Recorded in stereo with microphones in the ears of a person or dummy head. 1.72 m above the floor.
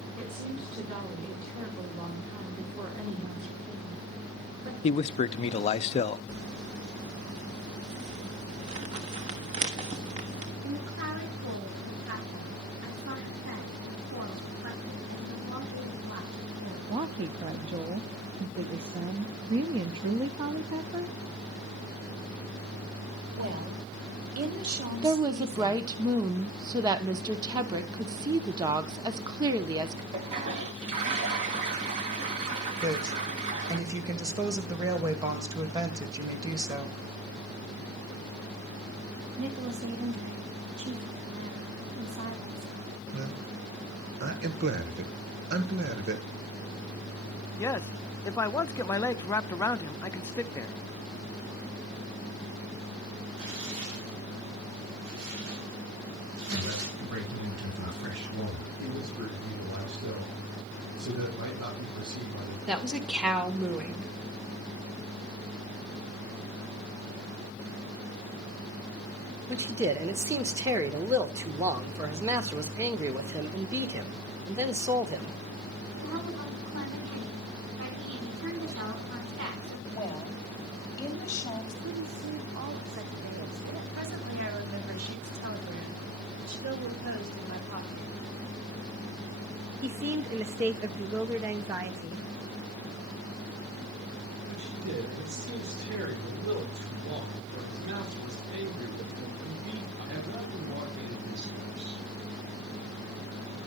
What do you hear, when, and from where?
0.2 s a woman speaking: 35° right (ahead or behind), 6 m
4.8 s a man speaking: 35° left (ahead or behind), 0.6 m
6.3 s crumpling: 35° right (ahead or behind), 1.3 m
10.6 s a woman speaking: 70° right (ahead or behind), 9.5 m
16.9 s a woman speaking: 30° right (ahead or behind), 0.6 m
23.3 s a woman speaking: 55° right (ahead or behind), 3 m
25.0 s a woman speaking: 25° right (ahead or behind), 1.2 m
30.1 s a toilet flushing: 35° right (ahead or behind), 1.2 m
32.8 s a woman speaking: 25° right (ahead or behind), 1.8 m
39.4 s a woman speaking: 55° right (ahead or behind), 3 m
43.1 s a man speaking: 65° right (ahead or behind), 1.8 m
47.6 s a man speaking: 15° left (ahead or behind), 0.6 m
53.4 s tearing paper: 80° right, 7 m
56.5 s a man speaking: 80° right, 8 m
58.8 s a man speaking: 85° right, 7.5 m
62.7 s a woman speaking: 10° right (ahead or behind), 2 m
69.5 s a man speaking: 20° right (ahead or behind), 1.6 m
75.9 s a woman speaking: 85° right, 6 m
79.9 s a woman speaking: 20° left (ahead or behind), 4 m
81.8 s a woman speaking: 60° right (ahead or behind), 1.1 m
84.0 s a woman speaking: 80° right, 3.5 m
89.8 s a woman speaking: 15° right (ahead or behind), 0.6 m
94.5 s a man speaking: 60° right (ahead or behind), 6.5 m
100.0 s a man speaking: 70° right (ahead or behind), 5 m